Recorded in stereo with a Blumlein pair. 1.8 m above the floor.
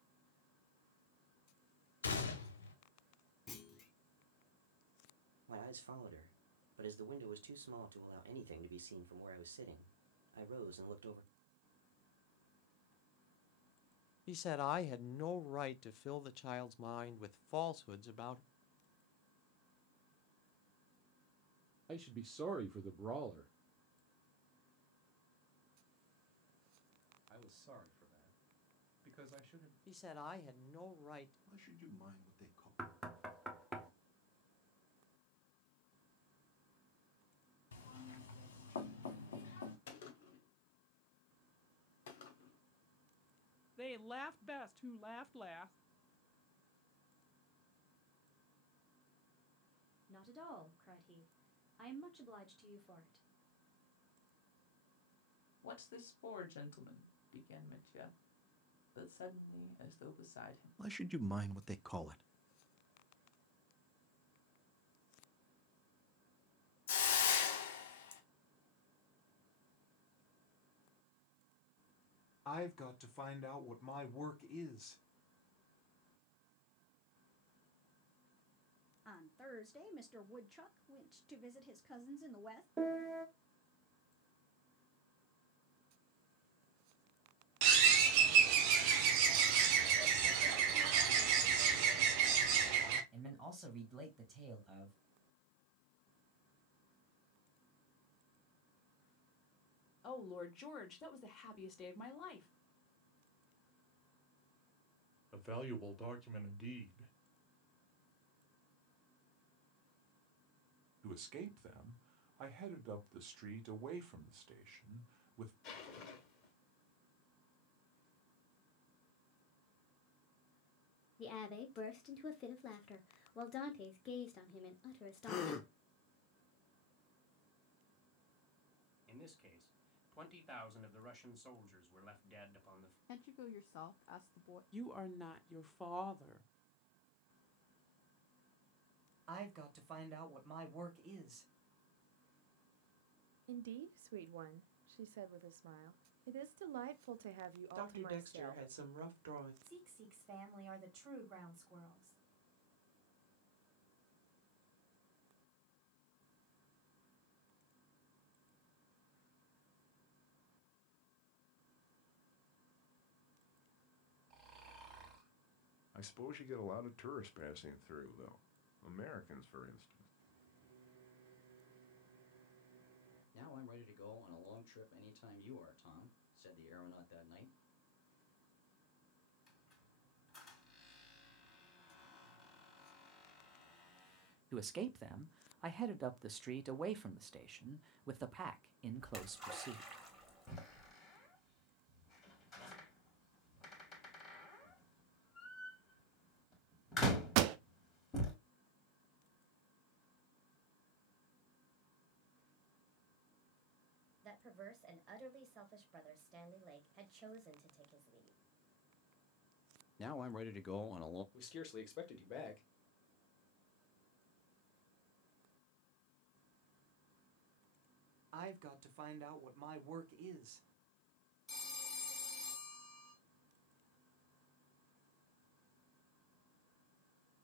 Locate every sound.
2.0 s a gunshot: 70° left, 1.0 m
3.5 s a clunk: 20° left, 0.9 m
5.5 s a man speaking: 70° right, 1.1 m
14.3 s a man speaking: 35° left, 0.5 m
21.9 s a man speaking: 20° right, 0.8 m
27.3 s a man speaking: 35° right, 2 m
29.9 s a man speaking: 15° left, 0.9 m
31.5 s a man speaking: 30° left, 1.9 m
32.8 s knocking: straight ahead, 1.2 m
37.7 s knocking: 65° left, 1.4 m
39.9 s a gunshot: 55° left, 1.4 m
43.8 s a woman speaking: 5° left, 0.6 m
50.1 s a woman speaking: straight ahead, 1.4 m
55.6 s a woman speaking: 60° left, 1.4 m
60.8 s a man speaking: straight ahead, 0.5 m
66.9 s a hiss: 55° left, 1.0 m
72.5 s a man speaking: 20° left, 1.5 m
79.0 s a woman speaking: 5° left, 0.9 m
82.8 s a piano: 10° right, 1.2 m
87.6 s a bird: 45° right, 1.0 m
93.1 s a man speaking: 20° right, 3 m
100.0 s a woman speaking: 25° left, 1.8 m
105.3 s a man speaking: 10° left, 2.0 m
111.0 s a man speaking: 40° right, 1.6 m
115.6 s a zipper: 35° left, 2 m
121.2 s a woman speaking: 25° left, 1.2 m
125.2 s a gasp: 30° left, 1.1 m
129.1 s a man speaking: 5° right, 2.5 m
133.1 s a woman speaking: 45° left, 0.5 m
134.7 s a woman speaking: 10° left, 1.0 m
139.3 s a man speaking: 30° right, 2 m
143.5 s a woman speaking: 55° right, 0.6 m
147.8 s a woman speaking: 60° right, 1.6 m
149.6 s a woman speaking: 30° right, 2.5 m
164.3 s snoring: 25° right, 2.5 m
165.9 s a man speaking: 45° left, 1.0 m
170.2 s a microwave: 60° right, 1.6 m
173.3 s a man speaking: 55° left, 1.3 m
179.5 s a squeak: 15° left, 2.5 m
184.5 s a man speaking: 20° right, 0.9 m
189.0 s a splash: 5° right, 2.5 m
190.5 s a door slam: 20° left, 2.5 m
197.3 s a pop: 40° right, 0.5 m
204.2 s a woman speaking: 30° right, 2 m
210.0 s a man speaking: 20° left, 0.7 m
211.3 s a man speaking: 35° left, 1.7 m
218.3 s a man speaking: 50° right, 1.2 m
221.5 s a phone ringing: 5° left, 2.5 m